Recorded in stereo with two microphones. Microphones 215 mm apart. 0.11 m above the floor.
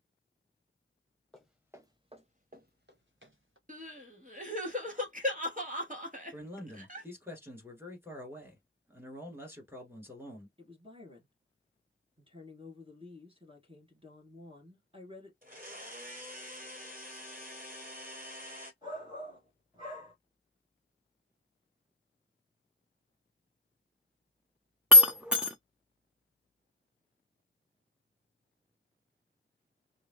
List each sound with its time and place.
1.3 s footsteps: 5° left (ahead or behind), 0.8 m; by 3.6 s 70° right (ahead or behind), 1.1 m
3.7 s crying: 40° right (ahead or behind), 1.0 m
6.3 s a man speaking: 10° right (ahead or behind), 1.3 m
10.6 s a woman speaking: 25° right (ahead or behind), 1.6 m
15.4 s a blender: 45° right (ahead or behind), 0.8 m
18.8 s a shout: 20° right (ahead or behind), 1.7 m
24.9 s breaking glass: 5° right (ahead or behind), 0.6 m